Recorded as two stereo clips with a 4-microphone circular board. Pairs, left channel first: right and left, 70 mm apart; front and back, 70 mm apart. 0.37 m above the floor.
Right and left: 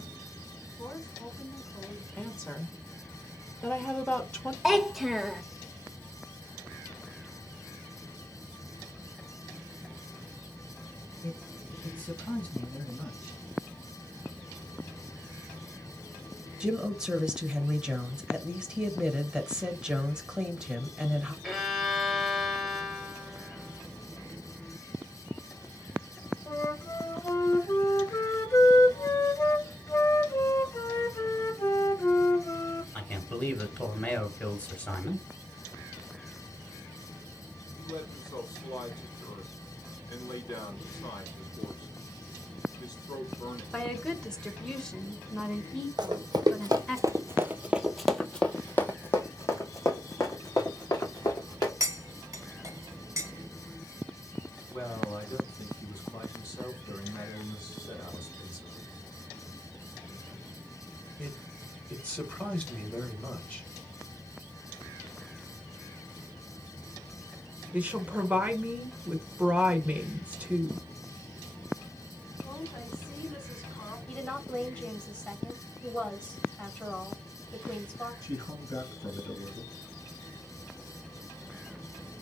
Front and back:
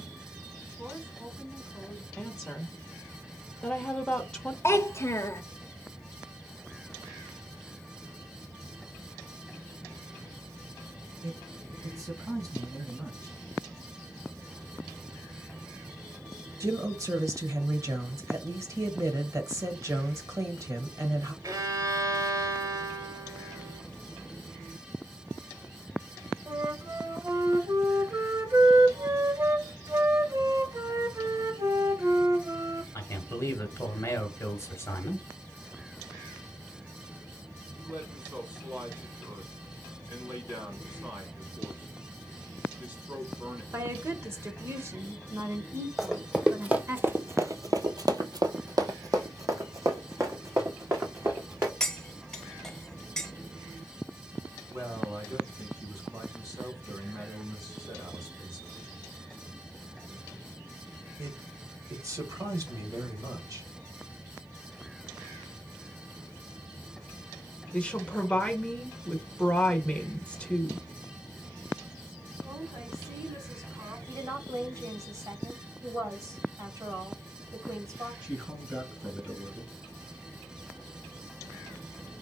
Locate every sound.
0.8 s a woman speaking: 120° right, 2.5 m
2.2 s a woman speaking: 55° right, 0.8 m
4.6 s a child speaking: 5° left, 0.5 m
11.2 s a man speaking: 155° right, 2.5 m
16.6 s a woman speaking: 165° left, 1.2 m
21.4 s a violin: straight behind, 0.9 m
26.5 s a flute: 140° right, 0.5 m
32.9 s a man speaking: 25° right, 1.4 m
37.8 s a man speaking: 120° right, 3 m
43.7 s a woman speaking: 165° right, 1.1 m
46.0 s running footsteps: 95° left, 1.1 m; by 51.7 s 130° right, 2.5 m
51.8 s cutlery clinking: 80° left, 0.6 m
54.7 s a man speaking: 140° right, 3 m
61.2 s a man speaking: 155° right, 1.6 m
67.7 s a woman speaking: 50° left, 1.0 m
72.4 s a woman speaking: 145° right, 3.5 m
74.1 s a woman speaking: 155° right, 1.9 m
78.2 s a man speaking: 105° right, 2 m